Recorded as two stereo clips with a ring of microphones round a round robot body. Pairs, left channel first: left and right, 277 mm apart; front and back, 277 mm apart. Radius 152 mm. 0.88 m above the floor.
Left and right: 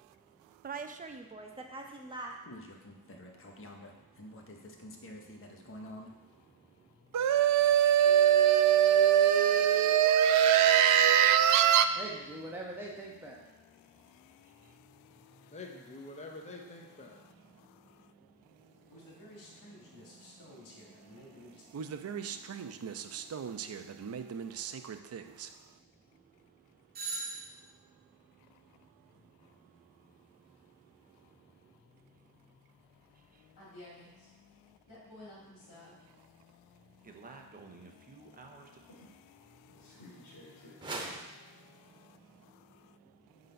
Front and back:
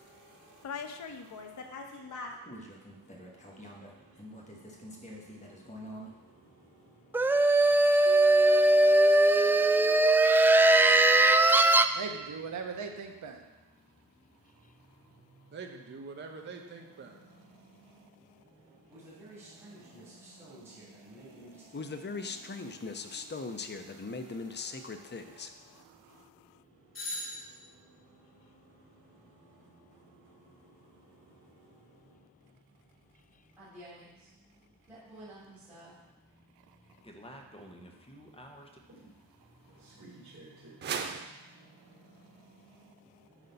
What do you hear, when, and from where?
0.6 s a woman speaking: 35° right, 0.5 m; by 2.4 s 15° right, 1.3 m
2.5 s a man speaking: 60° left, 1.2 m
7.1 s a scream: 95° right, 0.6 m
11.9 s a man speaking: 175° right, 1.1 m
15.5 s a man speaking: 145° left, 0.8 m
18.9 s a man speaking: 100° left, 2.5 m
21.7 s a man speaking: 55° right, 0.7 m
26.9 s a doorbell: 35° right, 2 m
33.6 s a woman speaking: 100° left, 2.5 m
37.0 s a man speaking: 55° right, 1.0 m
38.9 s a squeak: 130° left, 2.5 m
40.8 s a whoosh: 155° right, 0.6 m